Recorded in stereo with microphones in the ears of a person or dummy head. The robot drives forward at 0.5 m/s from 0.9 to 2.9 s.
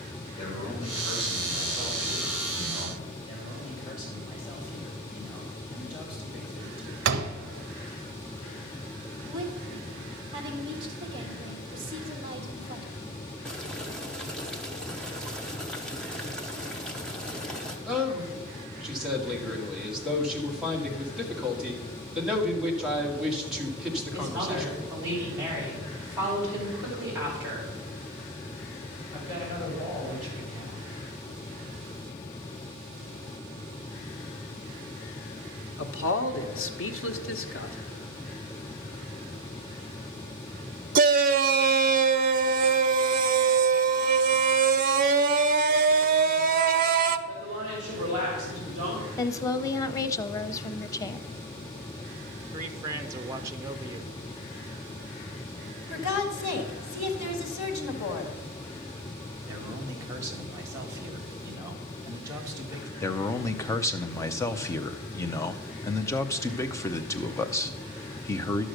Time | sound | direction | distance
0.4 | a man speaking | 30° left (ahead or behind) | 4 m
3.3 | a man speaking | 45° left (ahead or behind) | 2.5 m
7.0 | a door slam | 65° right (ahead or behind) | 0.8 m
9.3 | a woman speaking | 25° right (ahead or behind) | 2.0 m
13.4 | boiling | 5° left (ahead or behind) | 0.7 m
17.9 | a man speaking | 5° right (ahead or behind) | 1.6 m
24.1 | a woman speaking | 10° right (ahead or behind) | 6 m
29.1 | a man speaking | 40° left (ahead or behind) | 4.5 m
35.8 | a man speaking | 70° left (ahead or behind) | 1.1 m
41.0 | a shout | 40° right (ahead or behind) | 0.8 m
47.3 | a woman speaking | 30° right (ahead or behind) | 3.5 m
49.2 | a woman speaking | 20° left (ahead or behind) | 0.6 m
52.5 | a man speaking | 15° right (ahead or behind) | 0.6 m
55.9 | a woman speaking | 60° left (ahead or behind) | 1.7 m
59.5 | a man speaking | 15° right (ahead or behind) | 1.7 m
63.0 | a man speaking | 15° left (ahead or behind) | 0.6 m